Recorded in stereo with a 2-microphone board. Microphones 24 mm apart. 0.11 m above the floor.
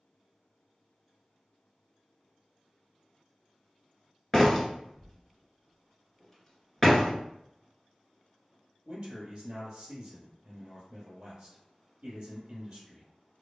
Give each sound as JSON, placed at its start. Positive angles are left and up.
{"t": 4.3, "sound": "a door slam", "side_deg": 15, "distance_m": 0.8}
{"t": 8.8, "sound": "a man speaking", "side_deg": -25, "distance_m": 1.4}